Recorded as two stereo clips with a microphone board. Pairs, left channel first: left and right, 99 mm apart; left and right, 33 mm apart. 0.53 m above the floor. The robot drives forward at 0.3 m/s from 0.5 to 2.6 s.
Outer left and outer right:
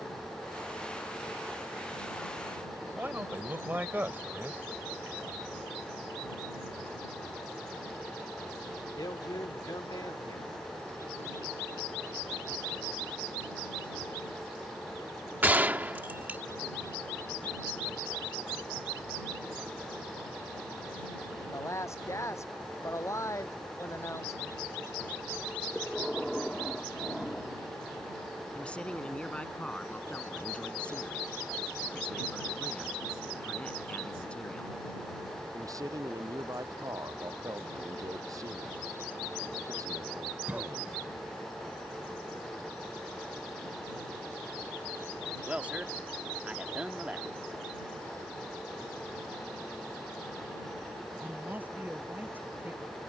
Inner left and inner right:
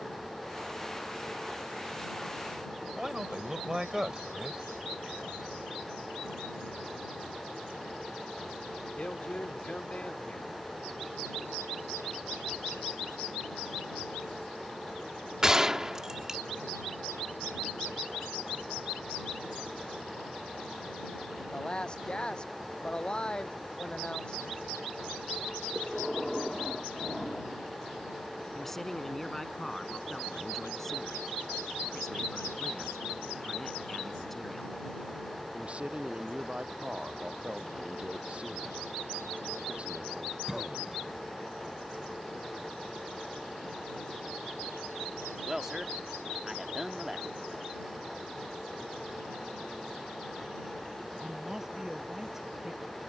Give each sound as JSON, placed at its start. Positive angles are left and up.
{"t": 3.0, "sound": "a man speaking", "side_deg": -20}
{"t": 9.0, "sound": "a man speaking", "side_deg": 45}
{"t": 15.4, "sound": "a gunshot", "side_deg": -15}
{"t": 21.4, "sound": "a woman speaking", "side_deg": 30}
{"t": 25.8, "sound": "breathing", "side_deg": 5}
{"t": 28.6, "sound": "a man speaking", "side_deg": 15}
{"t": 35.5, "sound": "a man speaking", "side_deg": -35}
{"t": 40.5, "sound": "a cough", "side_deg": -15}
{"t": 45.5, "sound": "a man speaking", "side_deg": -15}
{"t": 51.2, "sound": "a man speaking", "side_deg": -20}